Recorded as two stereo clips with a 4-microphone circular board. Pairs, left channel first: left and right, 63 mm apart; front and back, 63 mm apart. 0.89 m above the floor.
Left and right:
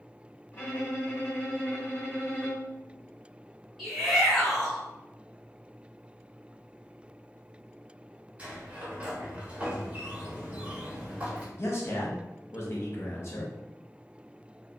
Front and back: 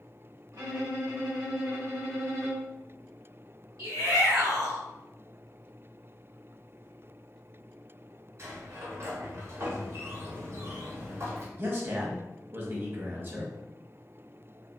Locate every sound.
0.5 s a violin: 145° left, 1.1 m
3.8 s a shout: straight behind, 1.5 m
8.4 s a sliding door: 155° right, 0.8 m
11.6 s a man speaking: 125° left, 1.0 m